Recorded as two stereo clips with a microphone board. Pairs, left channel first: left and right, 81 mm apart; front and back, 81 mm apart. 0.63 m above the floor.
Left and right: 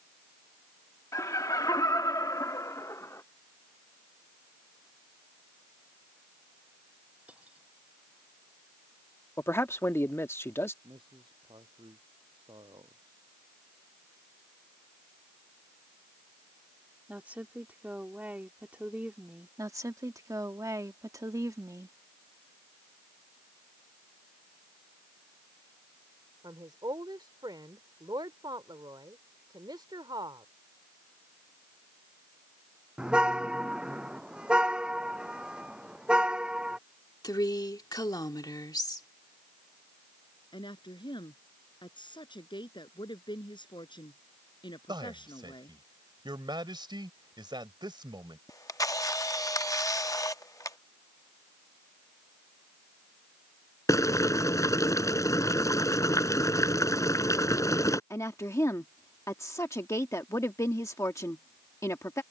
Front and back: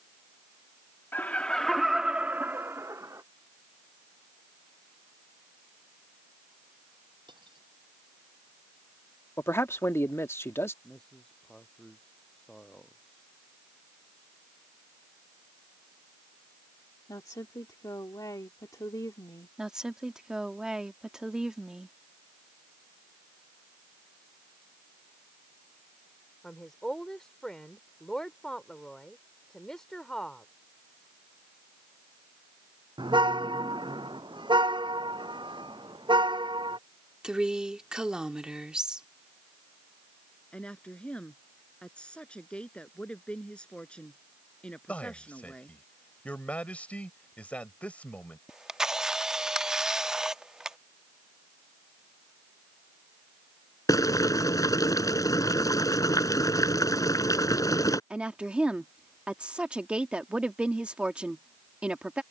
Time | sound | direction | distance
1.1 | laughter | 60° left | ?
7.3 | cutlery clinking | 160° right | ?
9.4 | a man speaking | 45° left | ?
10.8 | a man speaking | 85° right | ?
17.1 | a woman speaking | 25° right | ?
19.6 | a woman speaking | 105° right | ?
26.4 | a woman speaking | 85° right | ?
33.0 | a car horn | 170° right | ?
37.2 | a woman speaking | 100° left | ?
40.5 | a woman speaking | 75° left | ?
44.9 | a man speaking | 75° right | ?
48.5 | a camera shutter | 100° left | ?
53.9 | boiling | 45° left | ?
58.1 | a woman speaking | 110° left | ?